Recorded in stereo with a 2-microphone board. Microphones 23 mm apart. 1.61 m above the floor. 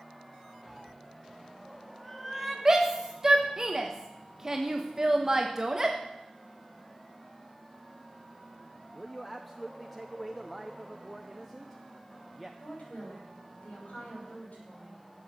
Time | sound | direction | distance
0.7 | a cat meowing | 10° right (ahead or behind) | 0.8 m
2.6 | a shout | 20° right (ahead or behind) | 1.2 m
8.9 | a man speaking | 5° left (ahead or behind) | 0.7 m
12.6 | a woman speaking | 75° left (ahead or behind) | 5.5 m